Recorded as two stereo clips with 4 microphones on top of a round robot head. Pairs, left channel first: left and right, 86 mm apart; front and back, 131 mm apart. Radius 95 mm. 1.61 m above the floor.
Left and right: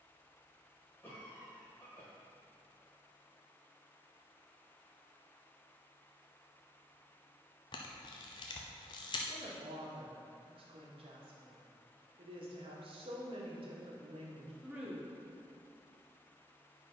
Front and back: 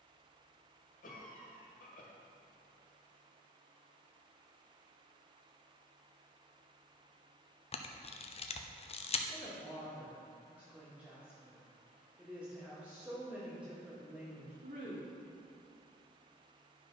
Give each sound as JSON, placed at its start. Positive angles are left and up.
{"t": 1.0, "sound": "a cough", "azimuth_deg": 15, "distance_m": 1.8}
{"t": 7.7, "sound": "a camera shutter", "azimuth_deg": 45, "distance_m": 0.7}
{"t": 9.3, "sound": "a woman speaking", "azimuth_deg": -100, "distance_m": 1.8}
{"t": 14.6, "sound": "a woman speaking", "azimuth_deg": -170, "distance_m": 3.5}